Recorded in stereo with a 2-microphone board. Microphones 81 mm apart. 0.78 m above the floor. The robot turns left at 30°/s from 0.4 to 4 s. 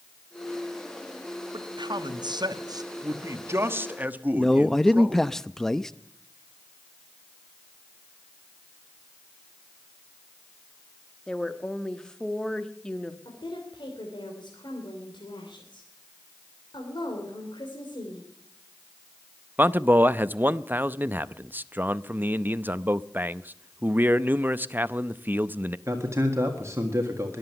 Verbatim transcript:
But common sense would be just as good. No, I didn't pass the plate. There were only four uniforms. A bit of paper there was crumbling into ashes. Alone on Christmas Eve. Fonteboa has one thousand inhabitants, drawn from the Indians on both banks, who rear numerous cattle in the fields in the... Got the tent up with some difficulty.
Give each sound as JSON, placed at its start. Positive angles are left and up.
{"t": 1.5, "sound": "a man speaking", "azimuth_deg": -85, "distance_m": 1.0}
{"t": 4.4, "sound": "a man speaking", "side_deg": 5, "distance_m": 0.5}
{"t": 11.3, "sound": "a woman speaking", "side_deg": 10, "distance_m": 1.2}
{"t": 13.2, "sound": "a woman speaking", "side_deg": 65, "distance_m": 3.0}
{"t": 19.6, "sound": "a man speaking", "side_deg": -25, "distance_m": 0.5}
{"t": 25.9, "sound": "a man speaking", "side_deg": -35, "distance_m": 1.6}